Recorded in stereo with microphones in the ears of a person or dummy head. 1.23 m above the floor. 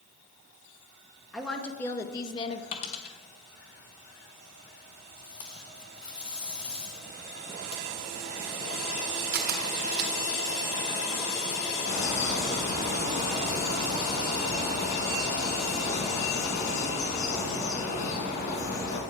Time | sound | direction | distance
1.3 | a woman speaking | 5° left (ahead or behind) | 1.6 m
2.7 | a dropped coin | 35° left (ahead or behind) | 1.0 m
5.2 | tape being pulled | 20° left (ahead or behind) | 1.1 m
9.3 | a camera shutter | 55° right (ahead or behind) | 1.2 m
11.9 | a bird | 50° left (ahead or behind) | 4 m